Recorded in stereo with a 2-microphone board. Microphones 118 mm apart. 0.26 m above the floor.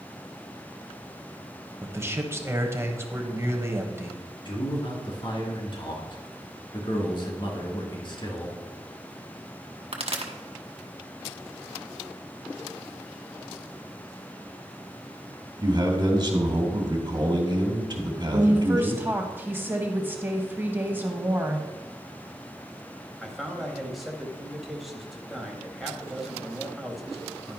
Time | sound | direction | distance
1.8 | a man speaking | 25° right (ahead or behind) | 1.2 m
4.5 | a man speaking | 45° left (ahead or behind) | 3 m
9.9 | a pop | 55° right (ahead or behind) | 1.5 m
15.6 | a man speaking | 40° right (ahead or behind) | 2.5 m
18.3 | a woman speaking | 20° right (ahead or behind) | 1.5 m
23.2 | a man speaking | centre (ahead or behind) | 1.5 m